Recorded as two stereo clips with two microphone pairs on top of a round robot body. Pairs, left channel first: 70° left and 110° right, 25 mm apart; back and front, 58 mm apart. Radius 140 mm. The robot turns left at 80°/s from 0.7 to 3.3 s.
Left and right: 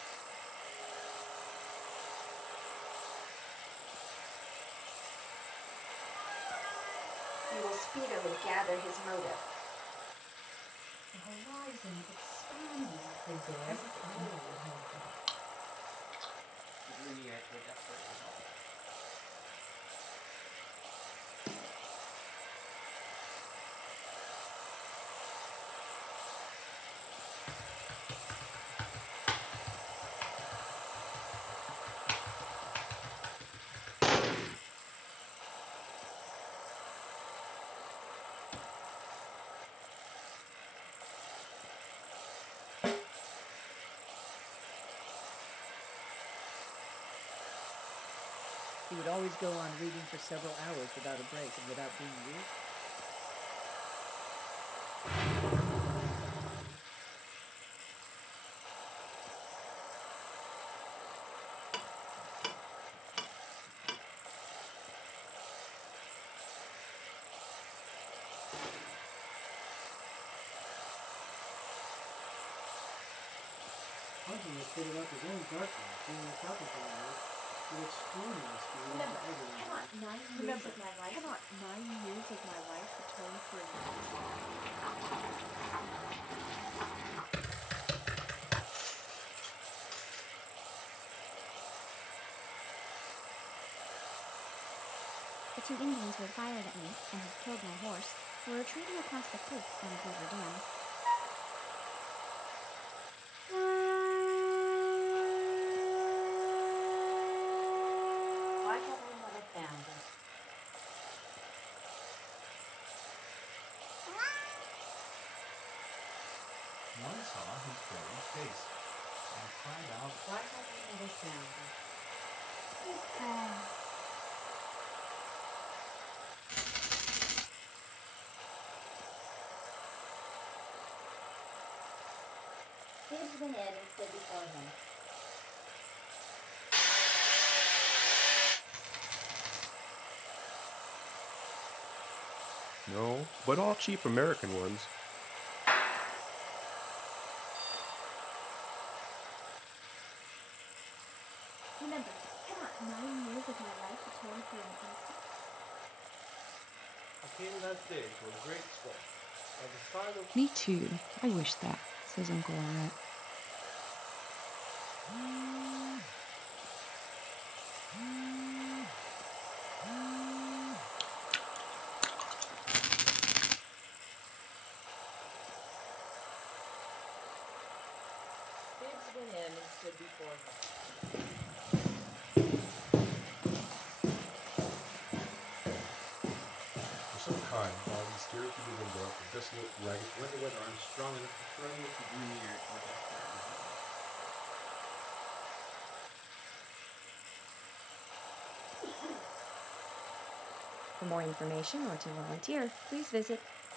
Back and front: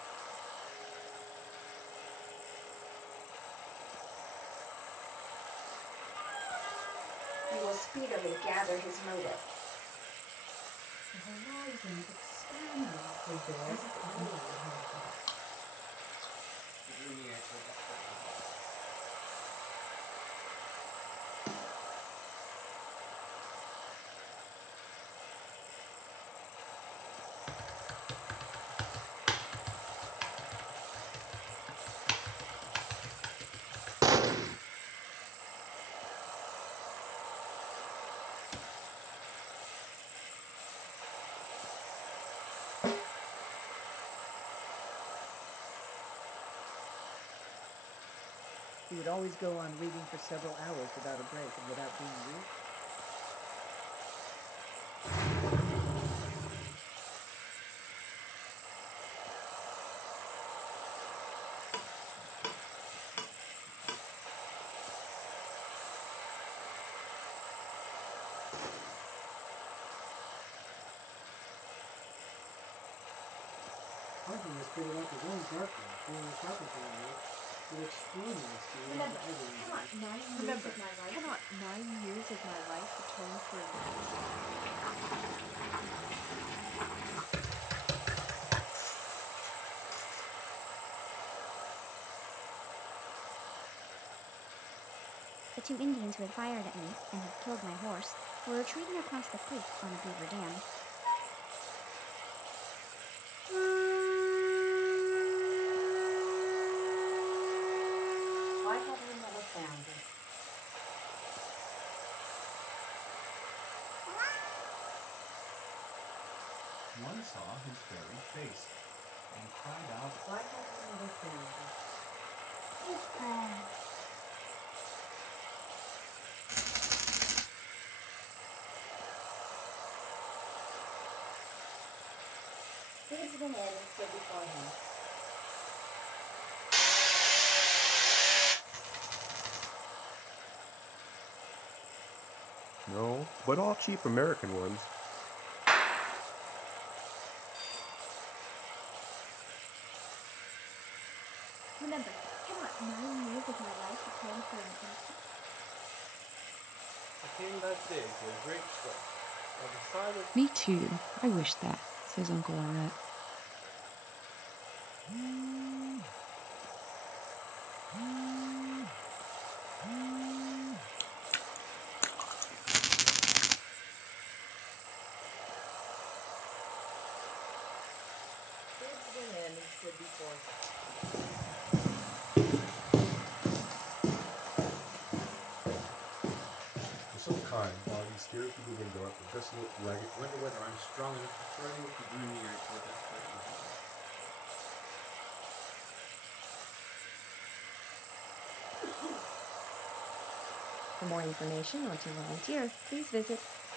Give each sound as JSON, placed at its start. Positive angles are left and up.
{"t": 6.1, "sound": "a violin", "azimuth_deg": 115, "distance_m": 6.0}
{"t": 7.5, "sound": "a woman speaking", "azimuth_deg": 130, "distance_m": 5.5}
{"t": 11.1, "sound": "a woman speaking", "azimuth_deg": 120, "distance_m": 6.0}
{"t": 13.3, "sound": "a woman speaking", "azimuth_deg": 95, "distance_m": 4.0}
{"t": 15.3, "sound": "chewing", "azimuth_deg": 170, "distance_m": 1.1}
{"t": 16.9, "sound": "a man speaking", "azimuth_deg": 115, "distance_m": 6.0}
{"t": 21.5, "sound": "a snare drum", "azimuth_deg": -65, "distance_m": 3.5}
{"t": 27.5, "sound": "typing on a keyboard", "azimuth_deg": 80, "distance_m": 2.0}
{"t": 34.0, "sound": "a gunshot", "azimuth_deg": -15, "distance_m": 0.7}
{"t": 38.5, "sound": "a cupboard door", "azimuth_deg": 70, "distance_m": 1.0}
{"t": 42.8, "sound": "a snare drum", "azimuth_deg": 150, "distance_m": 3.5}
{"t": 48.9, "sound": "a man speaking", "azimuth_deg": 170, "distance_m": 0.9}
{"t": 55.0, "sound": "a whoosh", "azimuth_deg": 145, "distance_m": 2.5}
{"t": 61.7, "sound": "ticking", "azimuth_deg": 150, "distance_m": 0.5}
{"t": 68.5, "sound": "a gunshot", "azimuth_deg": -5, "distance_m": 1.6}
{"t": 74.3, "sound": "a man speaking", "azimuth_deg": 140, "distance_m": 5.5}
{"t": 78.9, "sound": "a woman speaking", "azimuth_deg": 130, "distance_m": 4.0}
{"t": 80.3, "sound": "a woman speaking", "azimuth_deg": 55, "distance_m": 1.5}
{"t": 83.7, "sound": "boiling", "azimuth_deg": 120, "distance_m": 4.5}
{"t": 87.3, "sound": "typing on a keyboard", "azimuth_deg": 5, "distance_m": 3.5}
{"t": 88.7, "sound": "cutlery clinking", "azimuth_deg": 135, "distance_m": 1.7}
{"t": 95.6, "sound": "a woman speaking", "azimuth_deg": 45, "distance_m": 0.9}
{"t": 101.0, "sound": "a flute", "azimuth_deg": 175, "distance_m": 0.5}
{"t": 103.5, "sound": "a flute", "azimuth_deg": -55, "distance_m": 3.5}
{"t": 108.6, "sound": "a woman speaking", "azimuth_deg": 130, "distance_m": 5.5}
{"t": 114.1, "sound": "a cat meowing", "azimuth_deg": -55, "distance_m": 0.7}
{"t": 116.9, "sound": "a man speaking", "azimuth_deg": 130, "distance_m": 4.5}
{"t": 120.3, "sound": "a woman speaking", "azimuth_deg": 135, "distance_m": 4.0}
{"t": 122.8, "sound": "a child speaking", "azimuth_deg": 145, "distance_m": 4.5}
{"t": 126.5, "sound": "a rattle", "azimuth_deg": 30, "distance_m": 2.5}
{"t": 133.1, "sound": "a woman speaking", "azimuth_deg": 0, "distance_m": 2.5}
{"t": 136.7, "sound": "hammering", "azimuth_deg": 85, "distance_m": 2.5}
{"t": 138.7, "sound": "a rattle", "azimuth_deg": -65, "distance_m": 2.5}
{"t": 142.9, "sound": "a man speaking", "azimuth_deg": 160, "distance_m": 0.7}
{"t": 145.7, "sound": "a clap", "azimuth_deg": 65, "distance_m": 1.2}
{"t": 147.5, "sound": "a bell", "azimuth_deg": -90, "distance_m": 1.5}
{"t": 151.8, "sound": "a woman speaking", "azimuth_deg": 30, "distance_m": 1.6}
{"t": 157.2, "sound": "a man speaking", "azimuth_deg": 45, "distance_m": 2.5}
{"t": 160.3, "sound": "a woman speaking", "azimuth_deg": 15, "distance_m": 0.6}
{"t": 165.1, "sound": "a phone buzzing", "azimuth_deg": 30, "distance_m": 0.5}
{"t": 171.0, "sound": "chewing", "azimuth_deg": 120, "distance_m": 0.7}
{"t": 172.7, "sound": "a rattle", "azimuth_deg": 70, "distance_m": 0.9}
{"t": 178.8, "sound": "a woman speaking", "azimuth_deg": 125, "distance_m": 3.0}
{"t": 180.6, "sound": "footsteps", "azimuth_deg": -70, "distance_m": 1.3}
{"t": 187.1, "sound": "a man speaking", "azimuth_deg": 140, "distance_m": 4.0}
{"t": 190.2, "sound": "a man speaking", "azimuth_deg": -65, "distance_m": 3.5}
{"t": 192.0, "sound": "a man speaking", "azimuth_deg": 105, "distance_m": 6.5}
{"t": 198.8, "sound": "a cough", "azimuth_deg": 130, "distance_m": 5.5}
{"t": 201.0, "sound": "a woman speaking", "azimuth_deg": -100, "distance_m": 1.1}